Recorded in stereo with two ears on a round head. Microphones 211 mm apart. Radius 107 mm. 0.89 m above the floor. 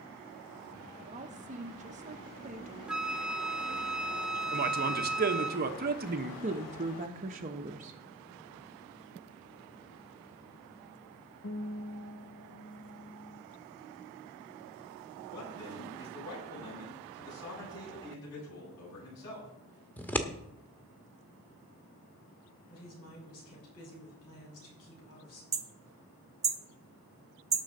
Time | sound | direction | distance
1.0 | a woman speaking | 30° right (ahead or behind) | 1.0 m
2.9 | a flute | 5° right (ahead or behind) | 0.7 m
4.5 | a man speaking | 40° right (ahead or behind) | 0.9 m
6.4 | a woman speaking | 30° right (ahead or behind) | 0.7 m
11.4 | a guitar | 55° left (ahead or behind) | 0.9 m
15.3 | a man speaking | 70° left (ahead or behind) | 7.5 m
20.0 | scissors | 10° left (ahead or behind) | 0.8 m
22.7 | a woman speaking | 75° left (ahead or behind) | 6 m
25.5 | hammering | 15° right (ahead or behind) | 0.7 m